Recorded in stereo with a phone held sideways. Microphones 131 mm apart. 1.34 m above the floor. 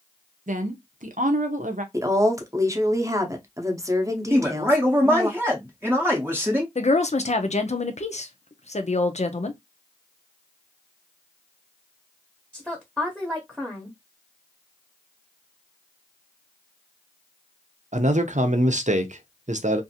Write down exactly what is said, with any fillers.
Then the Honorable Erect... The old leisurely habit of observing details... He went right over my well, head, and I was sitting... The girls must have a gentleman apiece, said the old gentleman. She felt oddly like crying. Another common mistake is that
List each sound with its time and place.
0.5 s a woman speaking: 80° right, 0.6 m
1.9 s a woman speaking: 25° right (ahead or behind), 0.7 m
4.3 s a man speaking: 15° right (ahead or behind), 0.6 m
6.8 s a woman speaking: 60° left (ahead or behind), 0.5 m
12.5 s a woman speaking: 5° right (ahead or behind), 0.8 m
17.9 s a man speaking: 70° right (ahead or behind), 0.6 m